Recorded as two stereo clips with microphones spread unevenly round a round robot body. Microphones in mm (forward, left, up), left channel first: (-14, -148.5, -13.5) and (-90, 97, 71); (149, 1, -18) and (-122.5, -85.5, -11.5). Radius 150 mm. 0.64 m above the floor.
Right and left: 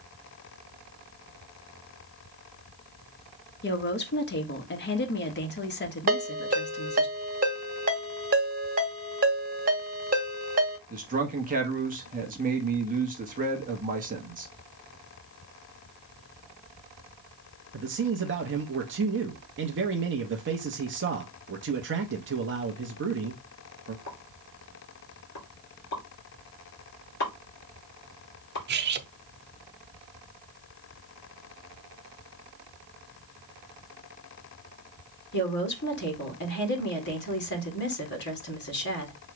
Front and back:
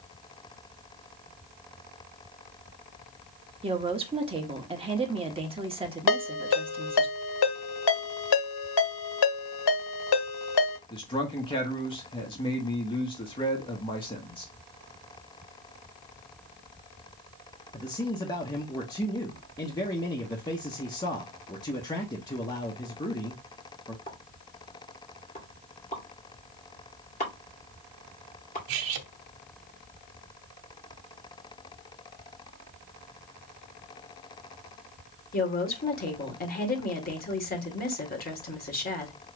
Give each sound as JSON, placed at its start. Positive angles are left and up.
{"t": 3.6, "sound": "a woman speaking", "azimuth_deg": -90, "distance_m": 1.3}
{"t": 6.1, "sound": "a ringtone", "azimuth_deg": 40, "distance_m": 1.3}
{"t": 10.9, "sound": "a man speaking", "azimuth_deg": 45, "distance_m": 1.2}
{"t": 17.7, "sound": "a man speaking", "azimuth_deg": 75, "distance_m": 0.8}
{"t": 24.1, "sound": "a pop", "azimuth_deg": -45, "distance_m": 2.0}
{"t": 28.7, "sound": "cutlery clinking", "azimuth_deg": 165, "distance_m": 0.7}
{"t": 35.3, "sound": "a woman speaking", "azimuth_deg": -40, "distance_m": 2.0}